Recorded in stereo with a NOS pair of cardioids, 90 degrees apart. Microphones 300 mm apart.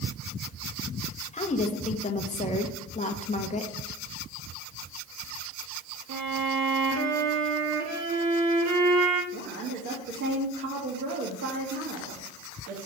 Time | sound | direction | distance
1.3 | a woman speaking | 25° left | 1.2 m
6.1 | a violin | 65° right | 1.4 m
9.3 | a woman speaking | 65° right | 2.5 m